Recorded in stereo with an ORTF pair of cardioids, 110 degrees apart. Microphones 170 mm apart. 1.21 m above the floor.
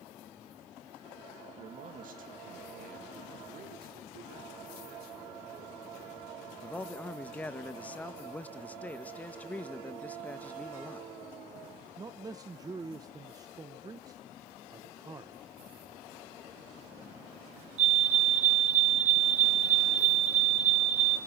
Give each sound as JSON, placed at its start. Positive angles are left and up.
{"t": 1.6, "sound": "a man speaking", "azimuth_deg": -50, "distance_m": 2.0}
{"t": 6.6, "sound": "a man speaking", "azimuth_deg": 10, "distance_m": 1.4}
{"t": 12.0, "sound": "a man speaking", "azimuth_deg": -20, "distance_m": 0.7}
{"t": 17.8, "sound": "a fire alarm", "azimuth_deg": -45, "distance_m": 2.5}